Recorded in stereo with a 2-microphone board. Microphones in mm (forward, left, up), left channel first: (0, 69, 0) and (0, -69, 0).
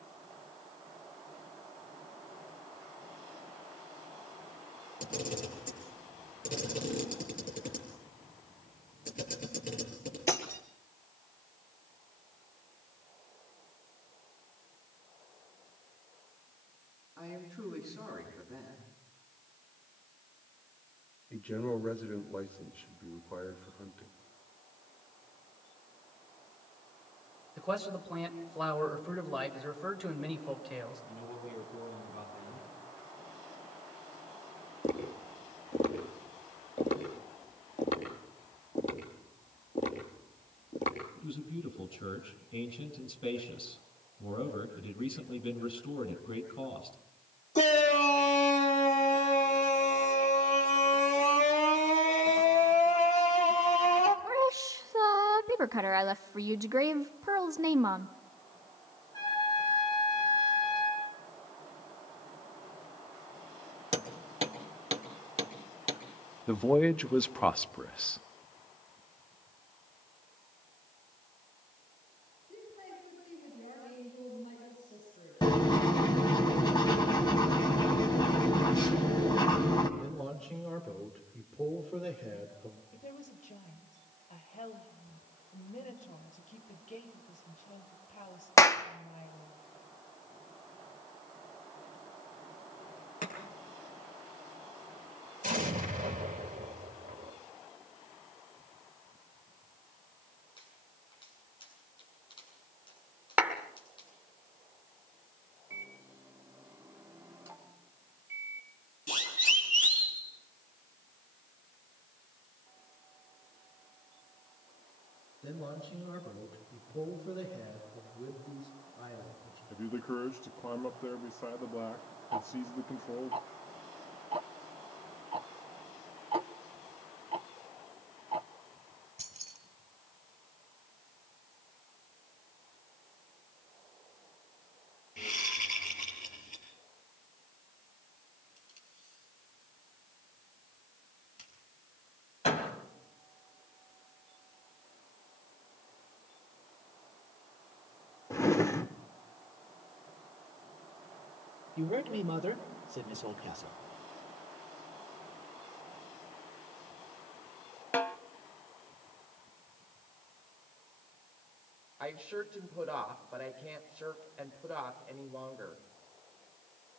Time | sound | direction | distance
5.0 | a camera shutter | 90° left | 6 m
10.3 | breaking glass | 20° left (ahead or behind) | 1.7 m
17.2 | a man speaking | 5° left (ahead or behind) | 7.5 m
21.3 | a man speaking | 10° left (ahead or behind) | 2.5 m
27.6 | a man speaking | centre (ahead or behind) | 3.5 m
31.1 | a man speaking | 80° left | 7 m
34.8 | tapping | 60° left (ahead or behind) | 4 m
41.2 | a man speaking | 45° left (ahead or behind) | 3.5 m
47.5 | a shout | 60° left (ahead or behind) | 2 m
54.2 | a woman speaking | 25° right (ahead or behind) | 0.6 m
59.1 | a trumpet | 30° left (ahead or behind) | 10 m
63.9 | hammering | 50° right (ahead or behind) | 1.9 m
66.5 | a man speaking | 10° left (ahead or behind) | 0.6 m
72.5 | a woman speaking | 70° left (ahead or behind) | 8 m
75.4 | writing | 35° left (ahead or behind) | 1.8 m
80.0 | a man speaking | 5° left (ahead or behind) | 2.5 m
82.9 | a woman speaking | 70° left (ahead or behind) | 3 m
88.6 | a clap | 20° left (ahead or behind) | 0.9 m
93.2 | chopping | 85° left | 6.5 m
95.4 | an explosion | 75° right (ahead or behind) | 1.7 m
100.6 | a pop | 40° left (ahead or behind) | 7.5 m
103.4 | a clap | 10° right (ahead or behind) | 1.8 m
105.7 | a microwave | 15° right (ahead or behind) | 4 m
109.1 | a siren | 80° left | 6 m
115.4 | a man speaking | 35° left (ahead or behind) | 8 m
119.7 | a man speaking | 20° left (ahead or behind) | 0.8 m
122.3 | ticking | 45° right (ahead or behind) | 0.6 m
129.2 | keys jangling | 60° right (ahead or behind) | 2.5 m
135.2 | a whoosh | 75° left (ahead or behind) | 5.5 m
138.6 | tape being pulled | 75° left (ahead or behind) | 6 m
142.4 | a door slam | 55° left (ahead or behind) | 3 m
148.3 | a drawer | 20° left (ahead or behind) | 0.6 m
151.8 | a man speaking | 55° right (ahead or behind) | 1.6 m
157.9 | a snare drum | 15° left (ahead or behind) | 0.6 m
162.0 | a woman speaking | 10° right (ahead or behind) | 3 m